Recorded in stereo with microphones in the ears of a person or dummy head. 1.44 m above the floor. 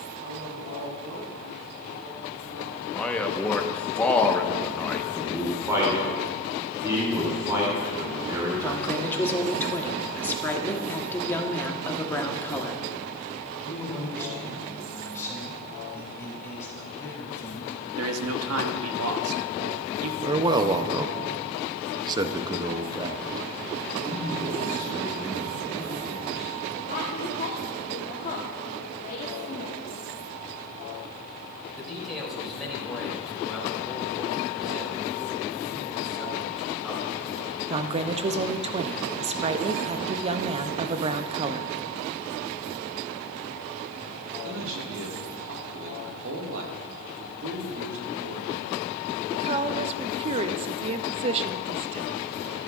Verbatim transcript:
I have worked far into the night. He would fight. He would fight. Don Clanage was only twenty, a sprightly, active young man of a brown color. There is no time to be lost. Farewell, Waldo, said the good old guy. The details of his many voyages throughout the whole world. Don Clanage was only twenty, a sprightly, active young man of a brown color. Colonists were curious of the imposition of this step.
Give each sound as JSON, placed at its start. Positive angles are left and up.
{"t": 0.2, "sound": "a man speaking", "side_deg": -65, "distance_m": 4.0}
{"t": 2.9, "sound": "a man speaking", "side_deg": 10, "distance_m": 1.0}
{"t": 5.1, "sound": "a man speaking", "side_deg": -20, "distance_m": 3.0}
{"t": 8.6, "sound": "a woman speaking", "side_deg": 15, "distance_m": 1.1}
{"t": 13.6, "sound": "a man speaking", "side_deg": 20, "distance_m": 3.0}
{"t": 18.0, "sound": "a man speaking", "side_deg": -85, "distance_m": 1.0}
{"t": 20.2, "sound": "a man speaking", "side_deg": -20, "distance_m": 0.6}
{"t": 24.0, "sound": "a man speaking", "side_deg": -15, "distance_m": 3.5}
{"t": 26.8, "sound": "a woman speaking", "side_deg": 40, "distance_m": 1.1}
{"t": 31.7, "sound": "a man speaking", "side_deg": 5, "distance_m": 2.5}
{"t": 37.7, "sound": "a woman speaking", "side_deg": -30, "distance_m": 0.5}
{"t": 44.4, "sound": "a man speaking", "side_deg": -70, "distance_m": 1.7}
{"t": 49.3, "sound": "a woman speaking", "side_deg": -30, "distance_m": 0.5}